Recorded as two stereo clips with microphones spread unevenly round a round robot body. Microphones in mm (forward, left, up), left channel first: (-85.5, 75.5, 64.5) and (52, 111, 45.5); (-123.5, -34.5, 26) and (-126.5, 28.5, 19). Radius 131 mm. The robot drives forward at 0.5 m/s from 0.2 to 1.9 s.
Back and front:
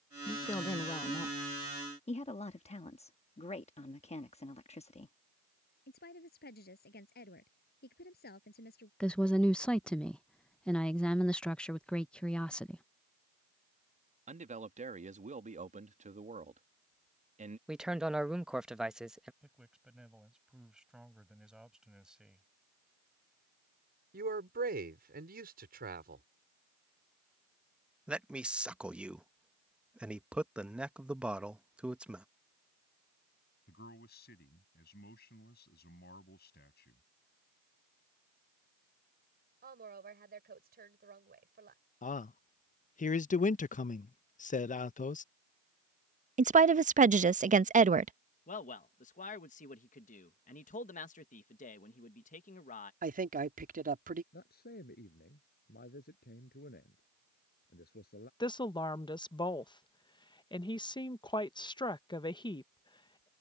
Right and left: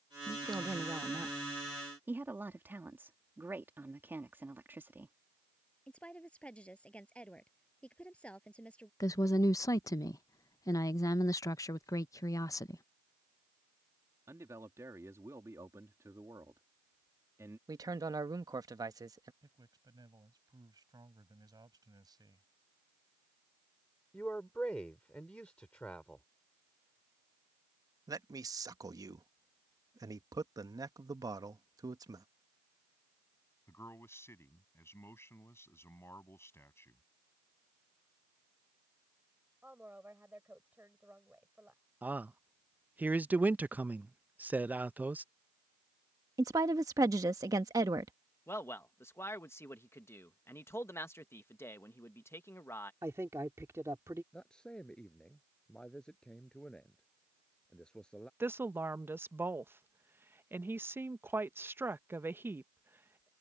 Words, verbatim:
He filled in well enough. He had a lot of talents, great on mechanics and electricity. In spite of his prejudice against Edward, he could put himself into Mister This was a new sight to me, and I examined the structure with great curiosity. Undeveloped areas will be opened to the world. In we turned on our Ruhmkorff devices. Flitwick's benevolence proved stronger than his obstinacy. You are brave and used to travel. Let me suckle you. And he put the neck of the bottle to its mouth. The girl was sitting, as motionless as a marble statue. All, moreover, had their coats turned the wrong way for luck. Ah, here is De Winter coming, said Athos. In spite of his prejudice against Edward. Well, well, the squire would see what he could do, and he told the master thief a day when he would be taking a ride. I think I picked it up pretty... That same evening, my visit came to an end, and this was the la This alarmed us both, and he seemed quite struck of a heap,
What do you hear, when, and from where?
0.3 s a woman speaking: 125° left; by 5.2 s 150° left
5.9 s a woman speaking: 160° right
9.0 s a woman speaking: 75° right
14.3 s a man speaking: 35° left
17.7 s a man speaking: 100° left
19.4 s a man speaking: 100° left
24.1 s a man speaking: 5° right
28.1 s a man speaking: 95° left
33.7 s a man speaking: 135° right
39.6 s a woman speaking: 10° left
42.0 s a man speaking: 155° left
46.4 s a woman speaking: 45° left
48.5 s a man speaking: 135° right
53.0 s a man speaking: 25° left
54.3 s a man speaking: 165° right
58.4 s a woman speaking: 135° left